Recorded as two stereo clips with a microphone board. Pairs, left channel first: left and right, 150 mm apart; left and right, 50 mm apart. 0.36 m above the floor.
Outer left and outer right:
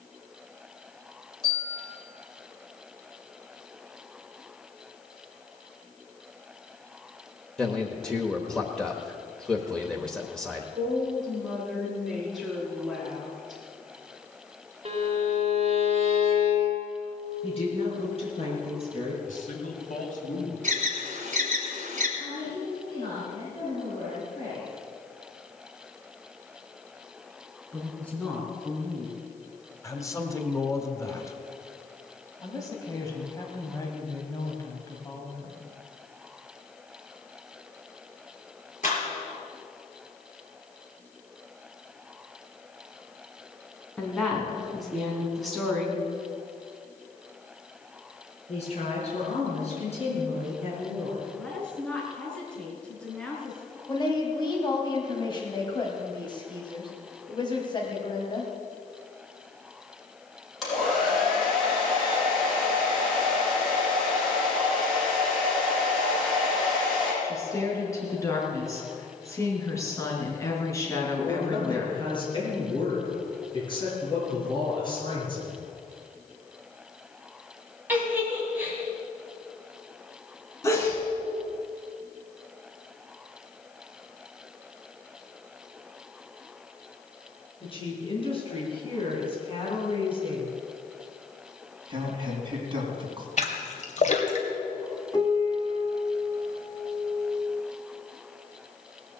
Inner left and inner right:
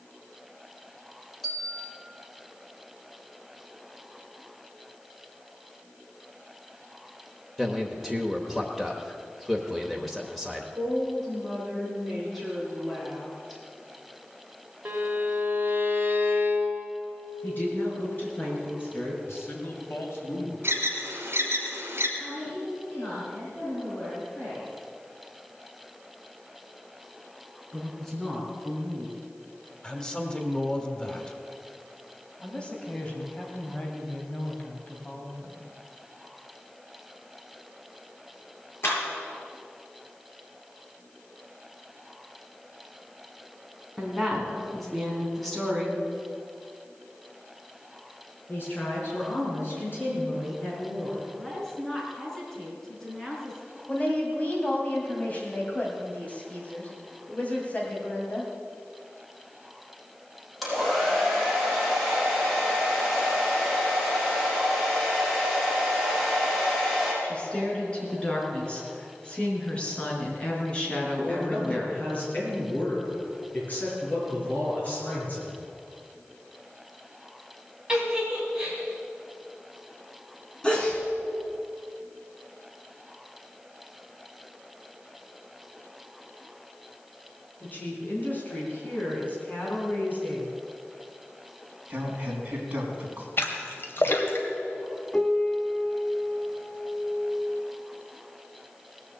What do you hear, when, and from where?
1.4 s a bell: centre (ahead or behind), 5.5 m
7.6 s a man speaking: 5° left (ahead or behind), 1.1 m
10.8 s a woman speaking: centre (ahead or behind), 5 m
14.8 s a violin: 40° right (ahead or behind), 1.7 m
17.4 s a woman speaking: 40° left (ahead or behind), 6 m
19.2 s a man speaking: 60° left (ahead or behind), 3 m
20.6 s an alarm: 55° right (ahead or behind), 2.5 m
22.2 s a woman speaking: 35° left (ahead or behind), 5.5 m
27.7 s a man speaking: 10° left (ahead or behind), 4 m
29.8 s a man speaking: 20° left (ahead or behind), 1.7 m
32.4 s a woman speaking: 20° left (ahead or behind), 2.5 m
38.8 s a clap: 50° left (ahead or behind), 7 m
44.0 s a woman speaking: centre (ahead or behind), 3 m
48.5 s a woman speaking: 45° left (ahead or behind), 5 m
51.3 s a woman speaking: 5° left (ahead or behind), 4.5 m
53.9 s a woman speaking: 30° left (ahead or behind), 2.5 m
60.6 s a hair dryer: centre (ahead or behind), 5 m
67.2 s a woman speaking: 20° left (ahead or behind), 3.5 m
71.2 s a man speaking: 30° left (ahead or behind), 6 m
77.9 s a giggle: 10° right (ahead or behind), 3.5 m
80.6 s a sneeze: 20° left (ahead or behind), 4 m
87.6 s a woman speaking: 35° left (ahead or behind), 3.5 m
91.9 s a man speaking: 30° right (ahead or behind), 3.5 m
93.4 s a splash: 50° left (ahead or behind), 1.9 m
95.1 s a piano: 25° left (ahead or behind), 1.5 m